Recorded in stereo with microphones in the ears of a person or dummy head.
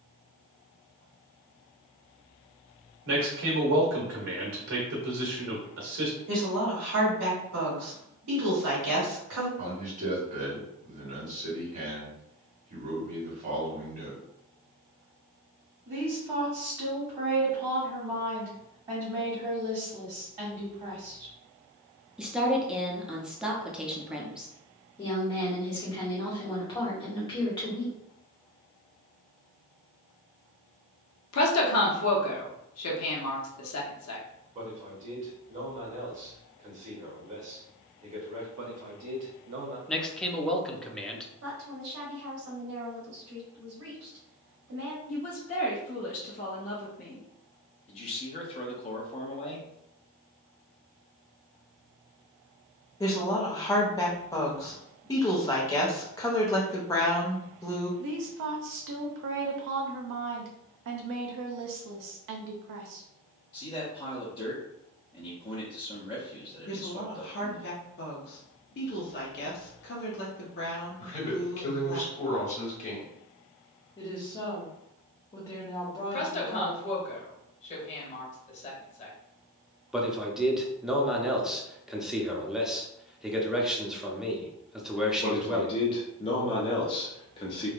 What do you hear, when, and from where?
3.0 s a man speaking: 70° right (ahead or behind), 1.2 m
6.3 s a woman speaking: 75° right (ahead or behind), 1.4 m
9.6 s a man speaking: 40° right (ahead or behind), 1.4 m
15.9 s a woman speaking: 25° right (ahead or behind), 1.1 m
22.2 s a woman speaking: centre (ahead or behind), 0.6 m
25.0 s a woman speaking: 25° left (ahead or behind), 0.7 m
31.3 s a woman speaking: 85° left, 0.8 m
34.5 s a man speaking: 35° right (ahead or behind), 1.0 m
38.6 s a man speaking: 50° right (ahead or behind), 0.5 m
39.9 s a man speaking: 5° left (ahead or behind), 0.6 m
41.4 s a woman speaking: 75° right (ahead or behind), 1.4 m
45.1 s a woman speaking: 40° left (ahead or behind), 1.0 m
47.9 s a man speaking: 35° left (ahead or behind), 1.0 m
53.0 s a woman speaking: 20° left (ahead or behind), 0.6 m
58.0 s a woman speaking: 60° right (ahead or behind), 0.6 m
63.5 s a man speaking: 30° left (ahead or behind), 0.8 m
66.7 s a woman speaking: 60° left (ahead or behind), 0.7 m
71.0 s a man speaking: 35° left (ahead or behind), 1.6 m
74.0 s a woman speaking: 20° left (ahead or behind), 0.5 m
76.1 s a woman speaking: 40° left (ahead or behind), 1.5 m
79.9 s a man speaking: centre (ahead or behind), 0.6 m
85.2 s a man speaking: 30° left (ahead or behind), 0.6 m